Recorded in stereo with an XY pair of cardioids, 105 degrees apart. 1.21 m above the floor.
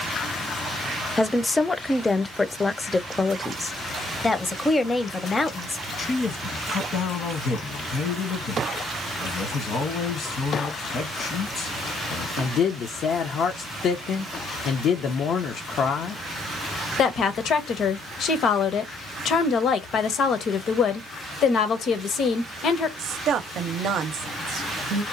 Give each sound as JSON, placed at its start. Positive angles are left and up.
{"t": 1.2, "sound": "a woman speaking", "azimuth_deg": 20, "distance_m": 0.5}
{"t": 4.2, "sound": "a woman speaking", "azimuth_deg": 25, "distance_m": 0.7}
{"t": 5.9, "sound": "a man speaking", "azimuth_deg": 65, "distance_m": 1.1}
{"t": 12.4, "sound": "a man speaking", "azimuth_deg": 65, "distance_m": 0.5}
{"t": 17.0, "sound": "a woman speaking", "azimuth_deg": 60, "distance_m": 0.8}
{"t": 23.0, "sound": "a woman speaking", "azimuth_deg": -65, "distance_m": 0.6}